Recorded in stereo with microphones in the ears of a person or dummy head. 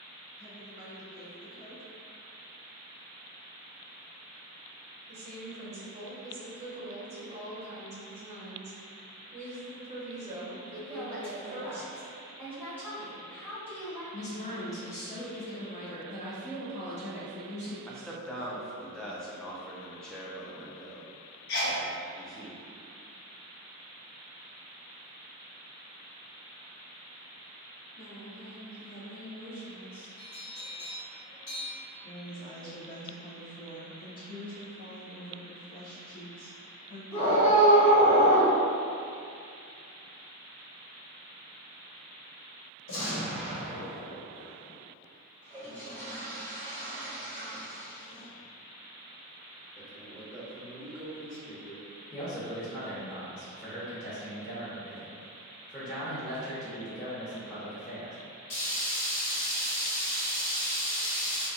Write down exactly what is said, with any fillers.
Have anybody debated the code? The same principle is applicable to all kinds of designs, with the proviso that well, that's correct. And now tell me, how do you like Miss Burns is so difficult writer that I feel apologetic for using. I stepped down from the desk and offered him a chair by the window. You see. Now again, he had been motionless. Aaron's eyes were bent upon the floor, and tears were falling over her flushed cheeks. Her He also blew his mother in bonds for her contesting the government bidding, for John had left her to be the governess of public affairs.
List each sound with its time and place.
0.4 s a woman speaking: 50° left (ahead or behind), 0.9 m
5.1 s a woman speaking: 30° right (ahead or behind), 0.7 m
10.8 s a woman speaking: 10° left (ahead or behind), 1.7 m
14.1 s a woman speaking: 35° left (ahead or behind), 0.7 m
17.9 s a man speaking: 5° left (ahead or behind), 0.5 m
21.5 s a sneeze: 55° left (ahead or behind), 0.9 m
28.0 s a woman speaking: 40° left (ahead or behind), 1.5 m
30.2 s a bell: 40° left (ahead or behind), 1.9 m
32.0 s a woman speaking: 20° left (ahead or behind), 0.9 m
37.1 s a scream: 40° left (ahead or behind), 1.3 m
42.9 s an explosion: 65° left (ahead or behind), 1.1 m
45.4 s a toilet flushing: 10° left (ahead or behind), 0.5 m
49.8 s a man speaking: 35° left (ahead or behind), 1.7 m
52.1 s a man speaking: 10° left (ahead or behind), 0.8 m
58.5 s frying: 30° left (ahead or behind), 1.2 m